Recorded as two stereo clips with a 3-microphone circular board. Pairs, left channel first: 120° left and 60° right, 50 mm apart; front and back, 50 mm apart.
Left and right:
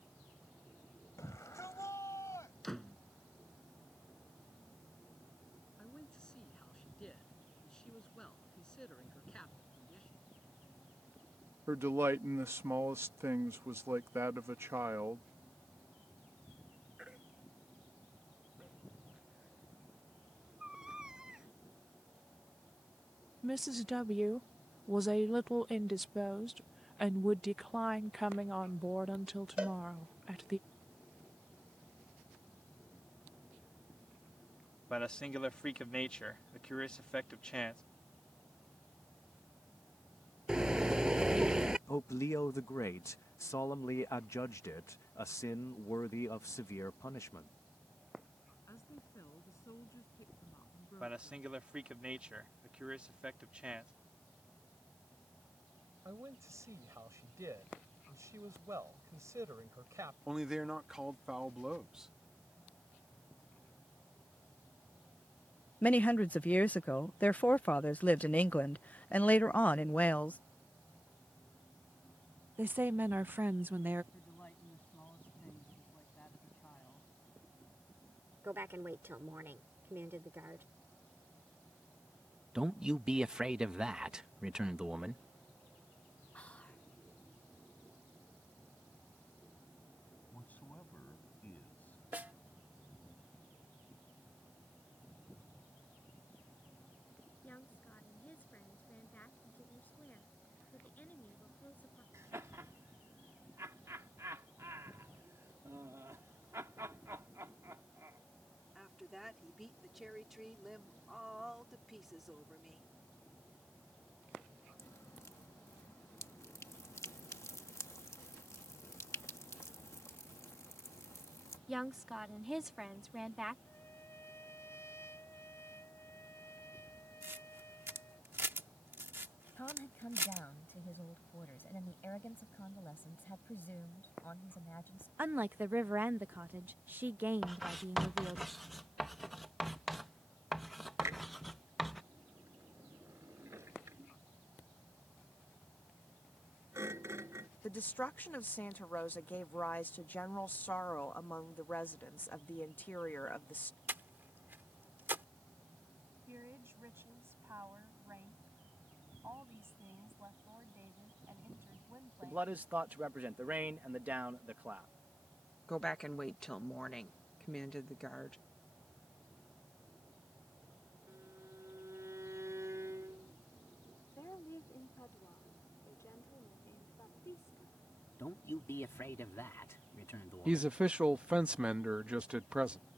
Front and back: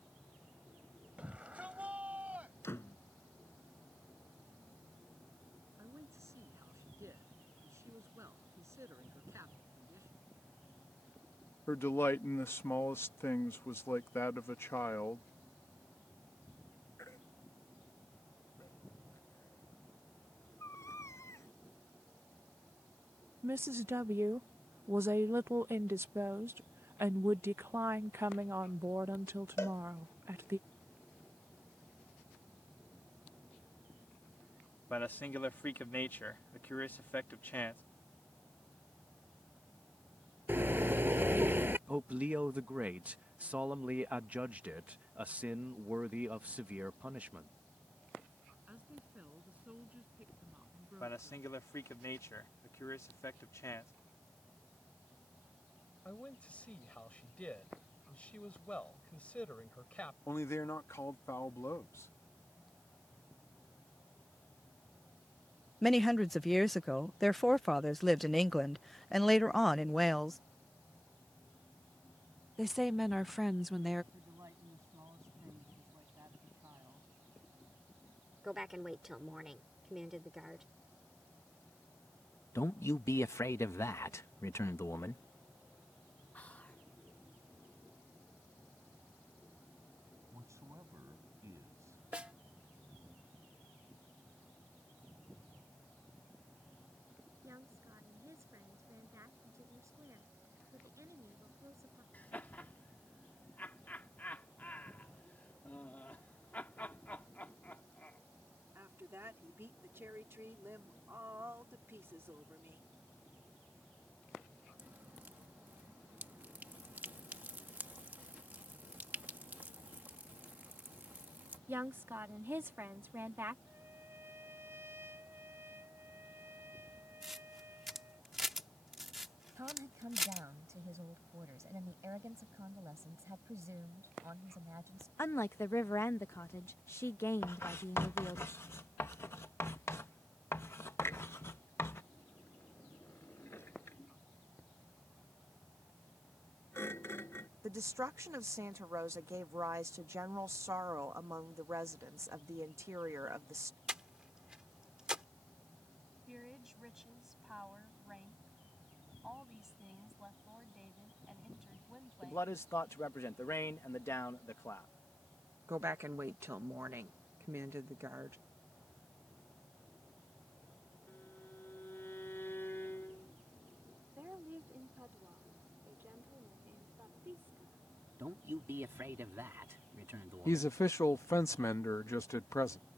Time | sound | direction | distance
1.2 | a shout | 120° left | ?
2.6 | a door slam | 35° left | ?
5.8 | a man speaking | 165° right | ?
11.7 | a man speaking | 30° right | ?
17.0 | a baby crying | 15° left | ?
23.4 | a woman speaking | 145° right | ?
29.6 | a cowbell | 5° left | ?
34.9 | a man speaking | 50° left | ?
40.5 | a car horn | 135° right | ?
41.9 | a man speaking | 120° left | ?
48.7 | a woman speaking | 120° left | ?
51.0 | a man speaking | 5° left | ?
56.0 | a man speaking | 65° right | ?
60.3 | a man speaking | 20° left | ?
65.8 | a woman speaking | 85° left | ?
72.6 | a woman speaking | 90° right | ?
74.1 | a man speaking | straight behind | ?
78.4 | a woman speaking | 100° right | ?
82.5 | a man speaking | 15° left | ?
86.3 | whispering | 60° left | ?
90.3 | a man speaking | 175° left | ?
92.1 | a snare drum | 115° right | ?
97.4 | a woman speaking | 175° left | ?
102.1 | laughter | 55° right | ?
108.8 | a woman speaking | 145° right | ?
114.8 | dripping | 130° left | ?
121.7 | a woman speaking | 140° right | ?
123.7 | a trumpet | 150° left | ?
127.2 | a camera shutter | 95° right | ?
129.6 | a woman speaking | 165° left | ?
135.2 | a woman speaking | 15° right | ?
137.4 | writing | 30° left | ?
141.0 | a clunk | 35° right | ?
147.6 | a woman speaking | 170° left | ?
153.9 | breathing | 105° right | ?
156.3 | a woman speaking | 100° right | ?
162.2 | a man speaking | 10° right | ?
165.7 | a woman speaking | 165° right | ?
171.1 | a violin | 40° right | ?
174.1 | a woman speaking | 140° left | ?
178.2 | a man speaking | 150° left | ?
180.4 | a man speaking | 5° left | ?